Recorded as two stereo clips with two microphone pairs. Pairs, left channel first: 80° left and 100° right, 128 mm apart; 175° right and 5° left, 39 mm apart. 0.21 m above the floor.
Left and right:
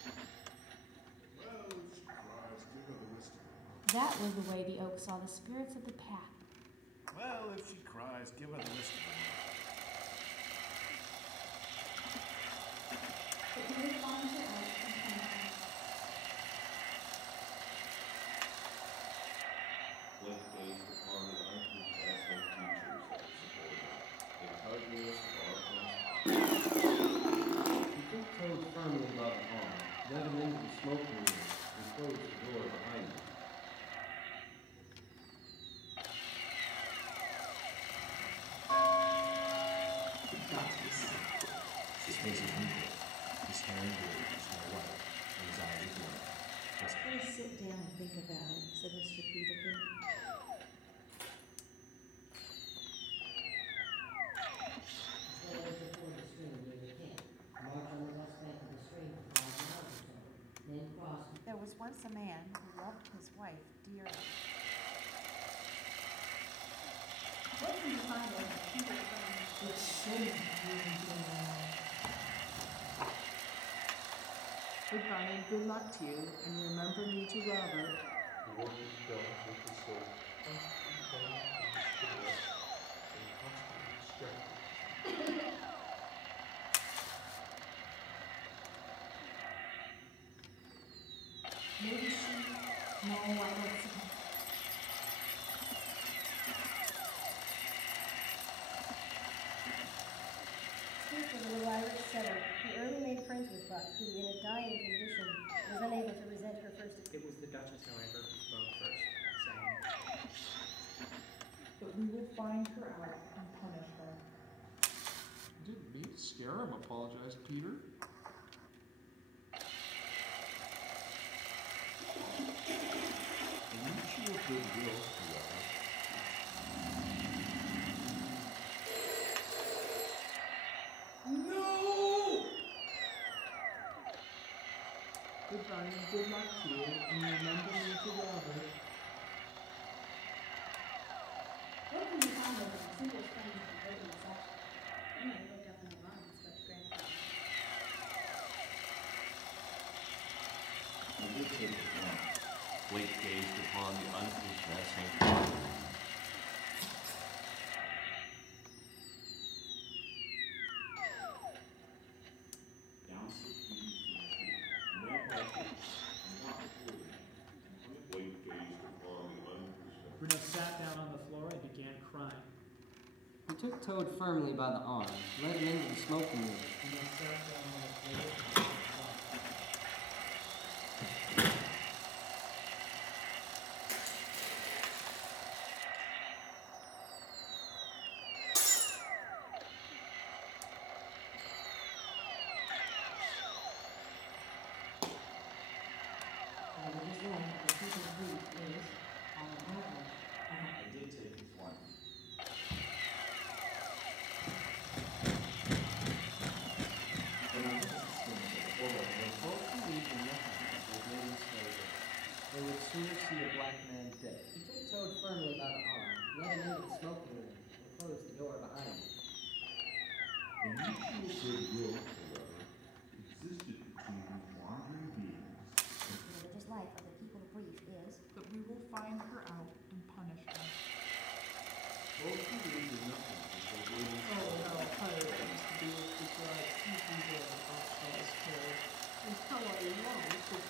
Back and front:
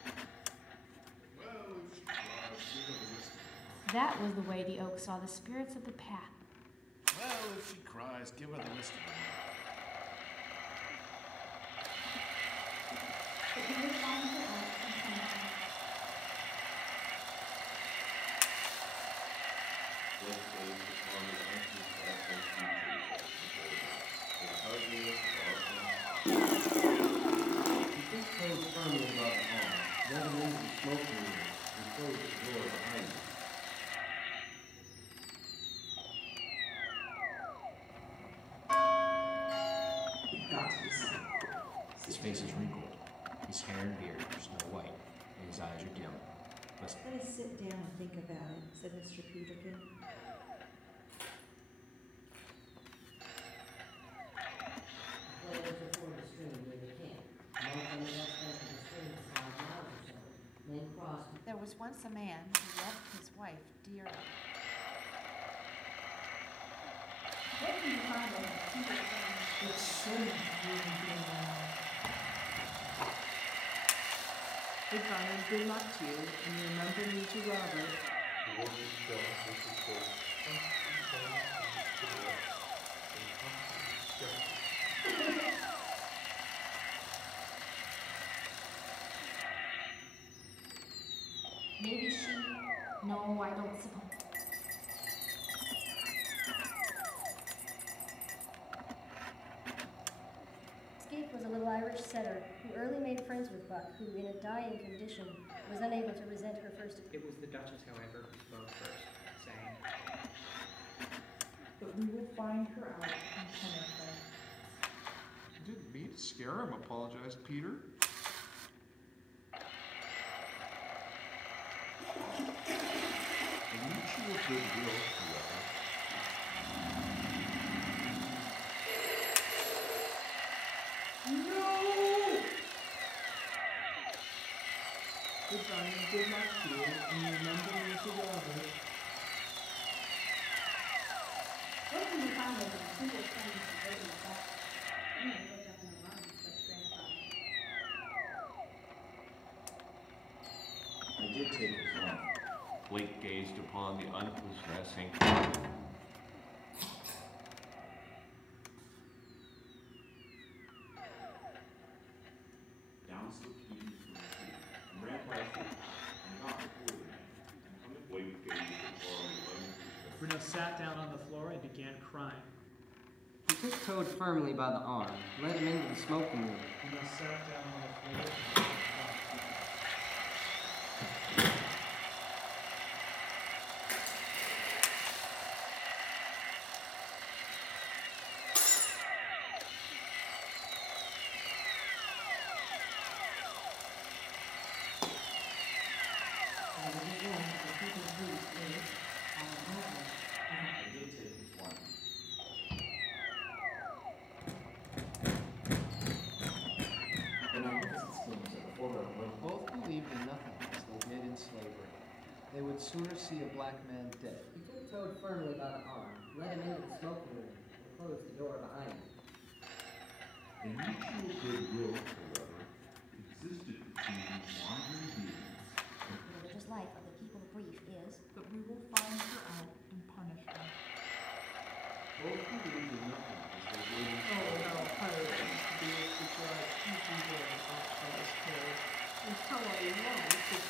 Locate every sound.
1.3 s a man speaking: 50° right, 3.5 m
3.9 s a woman speaking: 110° right, 1.1 m
7.1 s a man speaking: 115° left, 1.1 m
13.6 s a woman speaking: 55° right, 5 m
20.2 s a man speaking: 125° right, 7.5 m
26.2 s a splash: straight behind, 1.7 m
27.9 s a man speaking: straight ahead, 4.5 m
37.9 s a bell: 100° left, 1.7 m
40.3 s a woman speaking: straight ahead, 6 m
42.1 s a man speaking: 50° right, 1.8 m
47.0 s a woman speaking: 15° left, 4 m
51.1 s crushing: 175° right, 5 m
55.3 s a man speaking: 95° right, 4.5 m
61.5 s a woman speaking: 110° right, 1.0 m
67.6 s a woman speaking: 170° left, 9 m
69.6 s a woman speaking: 90° right, 4.5 m
72.0 s tearing paper: 170° right, 1.0 m
74.9 s a woman speaking: 135° left, 1.5 m
78.5 s a man speaking: 150° left, 4.5 m
85.0 s laughter: 160° left, 7 m
91.8 s a woman speaking: 55° left, 2.5 m
94.1 s cutlery clinking: 70° left, 0.7 m
101.0 s a woman speaking: 55° right, 1.4 m
107.1 s a man speaking: 140° left, 3 m
111.8 s a woman speaking: 175° right, 4 m
115.6 s a man speaking: 110° right, 1.3 m
122.0 s a toilet flushing: 75° right, 0.7 m
123.7 s a man speaking: 110° right, 1.6 m
126.5 s snoring: 75° right, 4 m
128.8 s a phone ringing: 140° right, 6.5 m
131.2 s a shout: 175° right, 7.5 m
135.5 s a woman speaking: straight behind, 1.6 m
141.9 s a woman speaking: 115° right, 6.5 m
145.2 s a woman speaking: 25° right, 3.5 m
151.2 s a man speaking: 65° right, 8.5 m
152.9 s a man speaking: 170° left, 1.3 m
155.2 s dishes clattering: 75° left, 0.9 m
156.7 s scissors: 30° right, 4 m
163.1 s a man speaking: 105° right, 8.5 m
168.1 s a man speaking: 30° left, 4 m
170.2 s a man speaking: 60° right, 2.5 m
173.5 s a man speaking: 55° left, 1.4 m
176.8 s a man speaking: 75° right, 4.5 m
178.1 s a door slam: 150° left, 1.5 m
183.9 s crushing: 140° right, 4 m
188.6 s breaking glass: 140° left, 3.5 m
195.0 s a pop: 60° right, 1.5 m
196.8 s a woman speaking: 175° left, 6 m
200.8 s a man speaking: 170° right, 8 m
202.7 s a shout: 75° right, 1.5 m
204.4 s a rattle: 160° left, 1.1 m
207.5 s a man speaking: 140° right, 8 m
209.4 s a man speaking: 15° left, 1.2 m
214.5 s a man speaking: 15° right, 5.5 m
220.6 s a man speaking: 125° right, 2.5 m
226.3 s a woman speaking: 115° right, 1.1 m
228.3 s a woman speaking: 165° left, 1.7 m
232.2 s a man speaking: 25° right, 2.5 m
234.2 s a woman speaking: 135° right, 1.7 m